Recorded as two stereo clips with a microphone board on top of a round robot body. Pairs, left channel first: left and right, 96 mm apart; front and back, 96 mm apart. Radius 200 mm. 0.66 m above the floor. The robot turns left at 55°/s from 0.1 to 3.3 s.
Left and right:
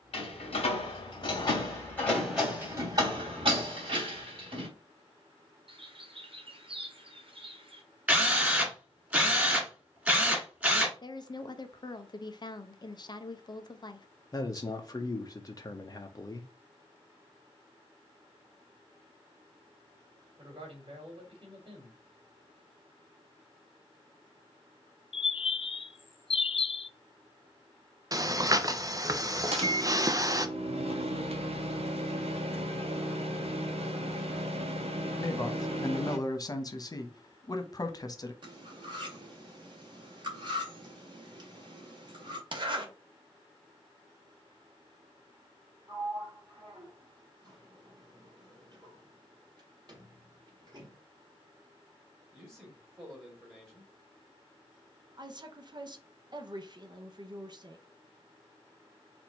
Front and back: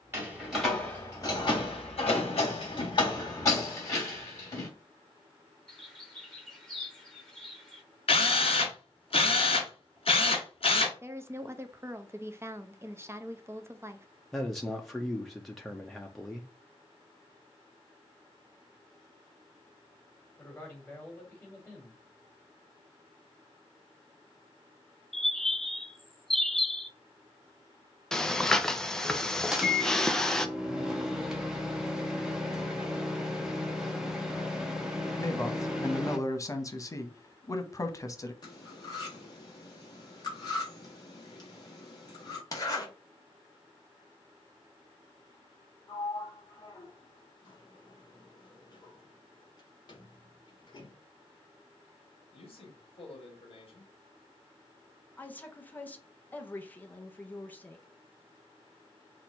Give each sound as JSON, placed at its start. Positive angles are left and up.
{"t": 0.1, "sound": "a door slam", "azimuth_deg": 115, "distance_m": 2.5}
{"t": 5.7, "sound": "a bird", "azimuth_deg": -85, "distance_m": 1.7}
{"t": 8.1, "sound": "a drill", "azimuth_deg": -20, "distance_m": 2.5}
{"t": 11.0, "sound": "a woman speaking", "azimuth_deg": 120, "distance_m": 0.8}
{"t": 14.3, "sound": "a man speaking", "azimuth_deg": 85, "distance_m": 0.9}
{"t": 20.4, "sound": "a man speaking", "azimuth_deg": -65, "distance_m": 2.5}
{"t": 25.1, "sound": "a bird", "azimuth_deg": 85, "distance_m": 0.5}
{"t": 28.1, "sound": "breathing", "azimuth_deg": -80, "distance_m": 0.9}
{"t": 29.5, "sound": "a microwave", "azimuth_deg": -95, "distance_m": 1.0}
{"t": 35.2, "sound": "a man speaking", "azimuth_deg": 50, "distance_m": 1.2}
{"t": 38.4, "sound": "cutlery clinking", "azimuth_deg": -50, "distance_m": 2.0}
{"t": 42.5, "sound": "a zipper", "azimuth_deg": -55, "distance_m": 1.3}
{"t": 45.9, "sound": "a sliding door", "azimuth_deg": -45, "distance_m": 1.7}
{"t": 52.3, "sound": "a man speaking", "azimuth_deg": -20, "distance_m": 1.9}
{"t": 55.2, "sound": "a woman speaking", "azimuth_deg": -65, "distance_m": 1.1}